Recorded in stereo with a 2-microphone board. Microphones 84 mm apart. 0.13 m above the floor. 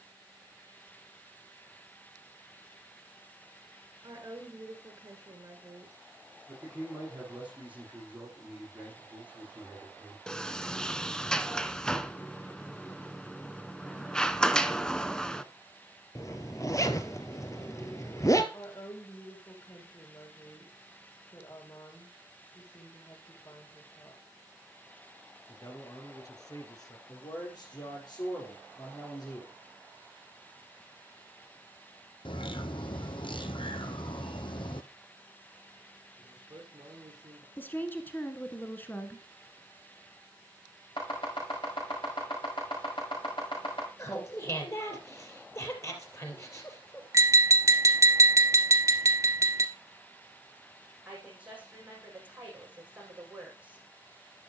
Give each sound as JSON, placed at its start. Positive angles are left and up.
{"t": 4.0, "sound": "a woman speaking", "side_deg": -45, "distance_m": 1.7}
{"t": 6.5, "sound": "a man speaking", "side_deg": -15, "distance_m": 7.5}
{"t": 10.3, "sound": "a sliding door", "side_deg": 10, "distance_m": 0.5}
{"t": 16.1, "sound": "a zipper", "side_deg": 40, "distance_m": 0.9}
{"t": 18.5, "sound": "a woman speaking", "side_deg": 45, "distance_m": 3.5}
{"t": 25.5, "sound": "a man speaking", "side_deg": 45, "distance_m": 1.9}
{"t": 27.1, "sound": "a man speaking", "side_deg": 55, "distance_m": 5.0}
{"t": 32.2, "sound": "a bird", "side_deg": 80, "distance_m": 0.8}
{"t": 36.2, "sound": "a man speaking", "side_deg": -55, "distance_m": 3.5}
{"t": 37.6, "sound": "a woman speaking", "side_deg": 20, "distance_m": 1.1}
{"t": 41.0, "sound": "chopping", "side_deg": 75, "distance_m": 6.0}
{"t": 44.0, "sound": "laughter", "side_deg": 40, "distance_m": 3.0}
{"t": 47.1, "sound": "tapping", "side_deg": -35, "distance_m": 1.0}
{"t": 51.0, "sound": "a woman speaking", "side_deg": -20, "distance_m": 7.5}